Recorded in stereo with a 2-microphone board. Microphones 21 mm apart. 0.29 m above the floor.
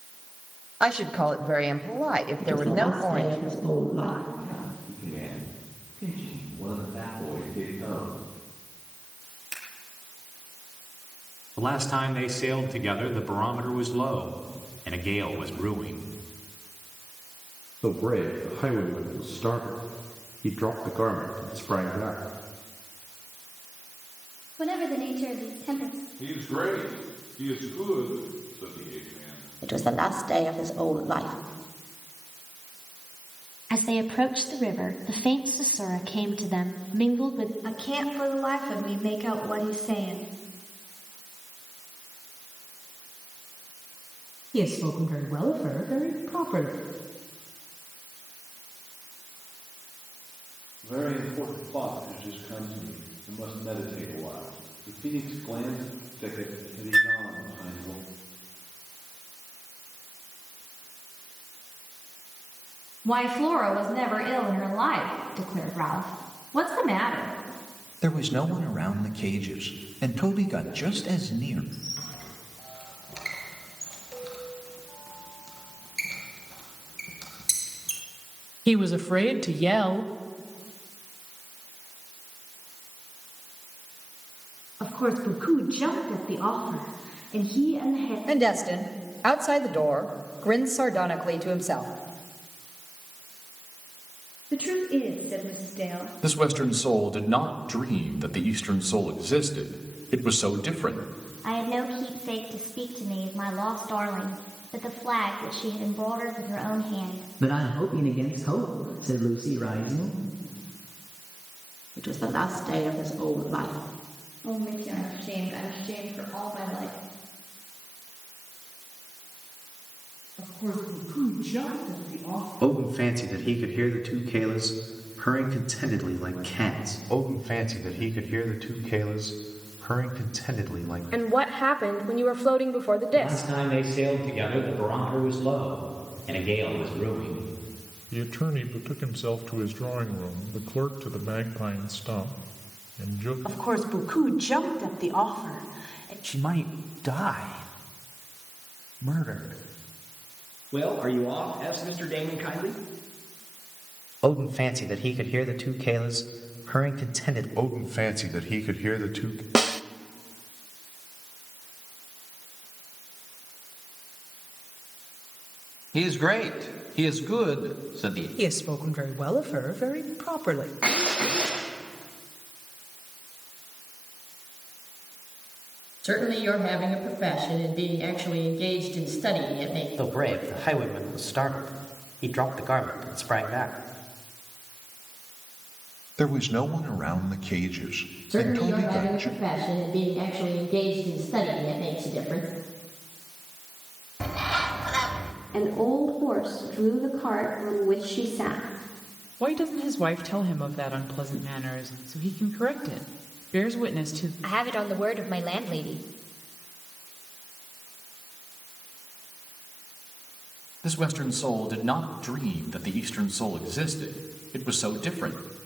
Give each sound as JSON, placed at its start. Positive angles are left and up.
{"t": 0.8, "sound": "a woman speaking", "side_deg": -40, "distance_m": 1.5}
{"t": 2.4, "sound": "a woman speaking", "side_deg": 25, "distance_m": 5.5}
{"t": 4.3, "sound": "a man speaking", "side_deg": -70, "distance_m": 8.5}
{"t": 9.5, "sound": "scissors", "side_deg": -15, "distance_m": 5.0}
{"t": 11.6, "sound": "a man speaking", "side_deg": -5, "distance_m": 2.5}
{"t": 17.8, "sound": "a man speaking", "side_deg": -20, "distance_m": 2.0}
{"t": 24.6, "sound": "a woman speaking", "side_deg": -35, "distance_m": 1.9}
{"t": 26.2, "sound": "a man speaking", "side_deg": -65, "distance_m": 9.5}
{"t": 29.6, "sound": "a woman speaking", "side_deg": 30, "distance_m": 1.4}
{"t": 33.7, "sound": "a woman speaking", "side_deg": -55, "distance_m": 1.6}
{"t": 37.6, "sound": "a woman speaking", "side_deg": 30, "distance_m": 2.5}
{"t": 44.5, "sound": "a woman speaking", "side_deg": -30, "distance_m": 2.0}
{"t": 50.8, "sound": "a man speaking", "side_deg": -70, "distance_m": 8.5}
{"t": 56.9, "sound": "a flute", "side_deg": 15, "distance_m": 2.0}
{"t": 63.0, "sound": "a woman speaking", "side_deg": -15, "distance_m": 2.0}
{"t": 68.0, "sound": "a man speaking", "side_deg": 10, "distance_m": 1.7}
{"t": 71.7, "sound": "a squeak", "side_deg": -15, "distance_m": 4.0}
{"t": 78.7, "sound": "a woman speaking", "side_deg": -10, "distance_m": 1.1}
{"t": 84.8, "sound": "a woman speaking", "side_deg": -55, "distance_m": 3.0}
{"t": 88.3, "sound": "a woman speaking", "side_deg": 15, "distance_m": 1.5}
{"t": 94.5, "sound": "a woman speaking", "side_deg": -65, "distance_m": 4.5}
{"t": 96.2, "sound": "a man speaking", "side_deg": 15, "distance_m": 1.4}
{"t": 101.4, "sound": "a woman speaking", "side_deg": -40, "distance_m": 2.0}
{"t": 107.4, "sound": "a man speaking", "side_deg": -70, "distance_m": 2.5}
{"t": 112.0, "sound": "a woman speaking", "side_deg": -25, "distance_m": 3.5}
{"t": 114.4, "sound": "a woman speaking", "side_deg": -65, "distance_m": 4.5}
{"t": 120.4, "sound": "a woman speaking", "side_deg": 0, "distance_m": 6.0}
{"t": 122.6, "sound": "a man speaking", "side_deg": 10, "distance_m": 3.0}
{"t": 127.1, "sound": "a man speaking", "side_deg": 30, "distance_m": 1.6}
{"t": 131.1, "sound": "a woman speaking", "side_deg": -15, "distance_m": 1.0}
{"t": 133.2, "sound": "a man speaking", "side_deg": -45, "distance_m": 6.0}
{"t": 138.1, "sound": "a man speaking", "side_deg": -15, "distance_m": 1.0}
{"t": 143.4, "sound": "a woman speaking", "side_deg": 35, "distance_m": 1.9}
{"t": 146.2, "sound": "a man speaking", "side_deg": -20, "distance_m": 1.6}
{"t": 150.7, "sound": "a man speaking", "side_deg": -75, "distance_m": 4.0}
{"t": 154.2, "sound": "a man speaking", "side_deg": -25, "distance_m": 1.2}
{"t": 157.6, "sound": "a man speaking", "side_deg": -15, "distance_m": 1.1}
{"t": 159.6, "sound": "a snare drum", "side_deg": -25, "distance_m": 0.5}
{"t": 165.9, "sound": "a man speaking", "side_deg": -30, "distance_m": 1.4}
{"t": 168.4, "sound": "a woman speaking", "side_deg": -25, "distance_m": 1.1}
{"t": 170.8, "sound": "a drill", "side_deg": -70, "distance_m": 5.5}
{"t": 176.0, "sound": "a woman speaking", "side_deg": -5, "distance_m": 4.0}
{"t": 180.0, "sound": "a man speaking", "side_deg": 10, "distance_m": 2.0}
{"t": 186.2, "sound": "a man speaking", "side_deg": 30, "distance_m": 1.2}
{"t": 188.3, "sound": "a woman speaking", "side_deg": -5, "distance_m": 3.0}
{"t": 194.2, "sound": "a bird", "side_deg": 25, "distance_m": 1.9}
{"t": 195.5, "sound": "a woman speaking", "side_deg": 5, "distance_m": 2.0}
{"t": 199.4, "sound": "a woman speaking", "side_deg": 20, "distance_m": 0.9}
{"t": 204.4, "sound": "a woman speaking", "side_deg": -20, "distance_m": 1.2}
{"t": 210.8, "sound": "a man speaking", "side_deg": -15, "distance_m": 1.8}